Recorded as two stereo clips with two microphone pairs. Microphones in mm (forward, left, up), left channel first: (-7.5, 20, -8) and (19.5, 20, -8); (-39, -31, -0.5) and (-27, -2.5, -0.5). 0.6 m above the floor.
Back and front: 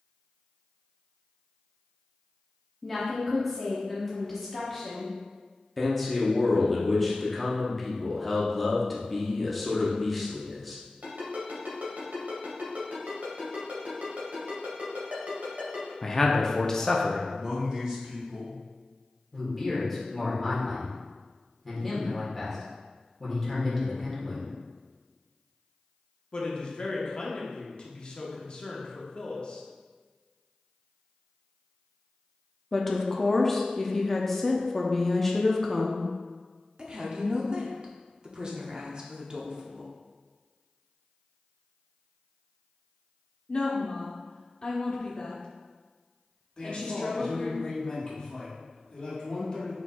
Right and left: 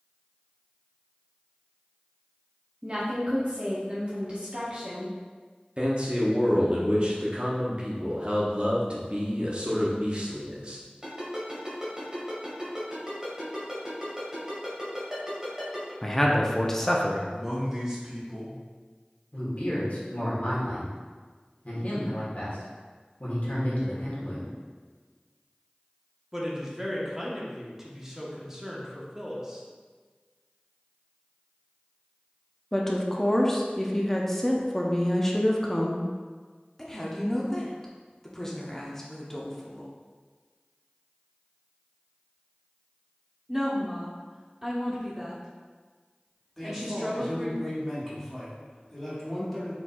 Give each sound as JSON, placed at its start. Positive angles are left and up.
{"t": 2.8, "sound": "a woman speaking", "azimuth_deg": 95, "distance_m": 0.8}
{"t": 5.8, "sound": "a man speaking", "azimuth_deg": 95, "distance_m": 0.8}
{"t": 11.0, "sound": "a ringtone", "azimuth_deg": 0, "distance_m": 1.6}
{"t": 16.0, "sound": "a man speaking", "azimuth_deg": -140, "distance_m": 0.5}
{"t": 17.3, "sound": "a man speaking", "azimuth_deg": 5, "distance_m": 1.3}
{"t": 19.3, "sound": "a man speaking", "azimuth_deg": -90, "distance_m": 1.5}
{"t": 26.3, "sound": "a woman speaking", "azimuth_deg": 145, "distance_m": 0.8}
{"t": 32.7, "sound": "a woman speaking", "azimuth_deg": -110, "distance_m": 0.5}
{"t": 36.8, "sound": "a woman speaking", "azimuth_deg": -45, "distance_m": 0.8}
{"t": 43.5, "sound": "a woman speaking", "azimuth_deg": 135, "distance_m": 1.2}
{"t": 46.6, "sound": "a man speaking", "azimuth_deg": 175, "distance_m": 1.4}